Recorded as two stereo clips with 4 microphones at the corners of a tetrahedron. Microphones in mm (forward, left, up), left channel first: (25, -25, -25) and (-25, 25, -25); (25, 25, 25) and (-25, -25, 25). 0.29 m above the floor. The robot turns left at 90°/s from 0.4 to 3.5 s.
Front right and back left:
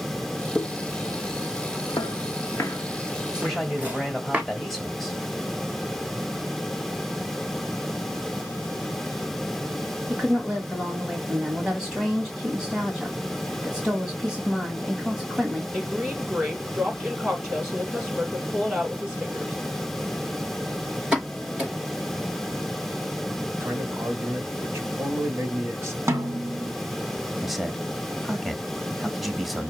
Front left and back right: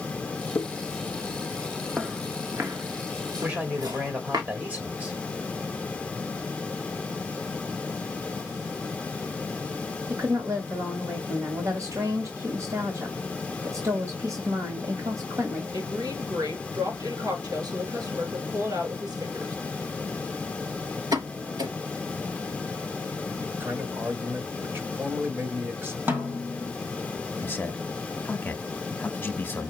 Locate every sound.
0.6 s footsteps: 35° left, 0.8 m; by 4.4 s 155° right, 2.5 m
3.4 s a man speaking: 130° right, 1.6 m; by 5.2 s 135° right, 1.6 m
10.1 s a woman speaking: 150° right, 1.5 m
15.7 s a woman speaking: 150° right, 4.5 m
21.1 s a pop: 150° right, 4.5 m
23.6 s a man speaking: 175° left, 1.7 m
26.1 s a snare drum: 175° left, 1.7 m
27.4 s a man speaking: 50° left, 1.1 m